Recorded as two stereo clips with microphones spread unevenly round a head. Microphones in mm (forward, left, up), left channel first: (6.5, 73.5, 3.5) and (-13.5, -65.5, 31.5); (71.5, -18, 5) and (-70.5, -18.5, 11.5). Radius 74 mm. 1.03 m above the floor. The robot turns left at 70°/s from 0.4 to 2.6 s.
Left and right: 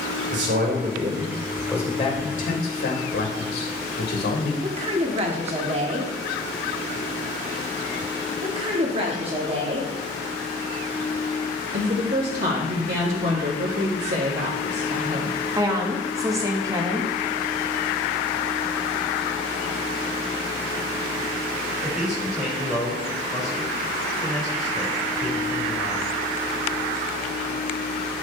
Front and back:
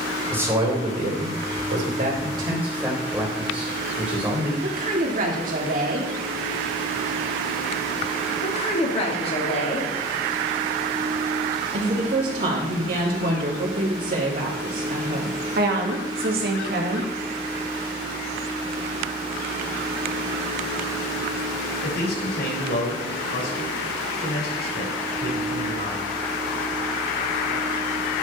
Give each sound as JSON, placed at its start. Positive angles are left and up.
{"t": 0.3, "sound": "a man speaking", "azimuth_deg": -105, "distance_m": 3.5}
{"t": 4.6, "sound": "a woman speaking", "azimuth_deg": -145, "distance_m": 2.0}
{"t": 8.4, "sound": "a woman speaking", "azimuth_deg": -45, "distance_m": 3.0}
{"t": 11.7, "sound": "a woman speaking", "azimuth_deg": -140, "distance_m": 2.5}
{"t": 15.6, "sound": "a woman speaking", "azimuth_deg": -170, "distance_m": 2.0}
{"t": 21.8, "sound": "a man speaking", "azimuth_deg": -10, "distance_m": 5.0}